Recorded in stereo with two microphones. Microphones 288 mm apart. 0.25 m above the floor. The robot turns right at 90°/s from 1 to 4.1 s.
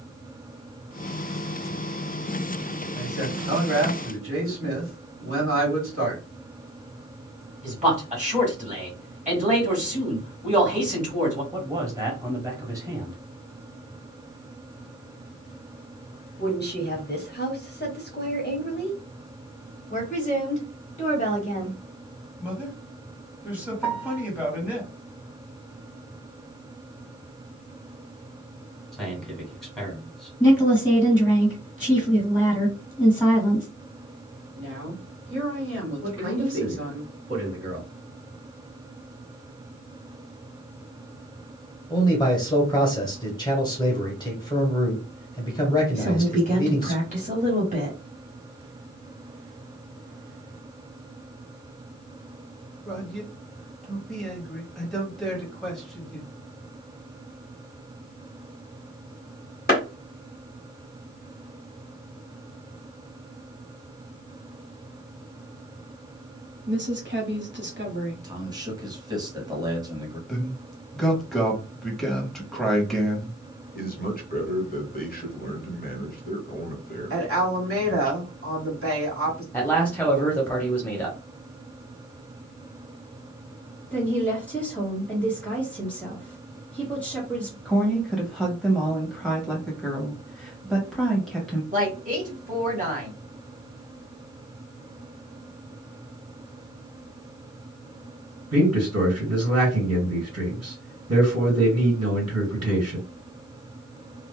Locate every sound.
3.0 s a man speaking: 165° left, 2 m; by 6.2 s 90° right, 2 m
7.6 s a man speaking: 25° right (ahead or behind), 2 m
11.5 s a man speaking: 10° right (ahead or behind), 1.1 m
16.4 s a woman speaking: 35° left (ahead or behind), 1.4 m
19.9 s a woman speaking: 25° left (ahead or behind), 1.0 m
22.4 s a man speaking: 5° right (ahead or behind), 1.6 m
23.8 s a piano: centre (ahead or behind), 1.6 m
28.9 s a man speaking: centre (ahead or behind), 1.7 m
30.4 s a woman speaking: centre (ahead or behind), 2.0 m
34.5 s a woman speaking: 45° right (ahead or behind), 2 m
36.0 s a man speaking: 40° right (ahead or behind), 2 m
41.9 s a man speaking: 15° left (ahead or behind), 1.0 m
45.9 s a woman speaking: 25° right (ahead or behind), 1.3 m
52.9 s a man speaking: centre (ahead or behind), 1.4 m
59.7 s a clap: 30° left (ahead or behind), 1.4 m
66.7 s a woman speaking: 40° right (ahead or behind), 1.2 m
68.2 s a man speaking: 15° right (ahead or behind), 1.1 m
70.3 s a man speaking: centre (ahead or behind), 1.0 m
73.8 s a man speaking: 30° left (ahead or behind), 1.1 m
77.1 s a woman speaking: 50° right (ahead or behind), 1.3 m
79.5 s a man speaking: 5° left (ahead or behind), 0.9 m
83.9 s a woman speaking: 5° left (ahead or behind), 1.5 m
87.7 s a woman speaking: centre (ahead or behind), 0.9 m
91.7 s a woman speaking: 30° right (ahead or behind), 1.6 m
98.5 s a man speaking: 55° right (ahead or behind), 2.5 m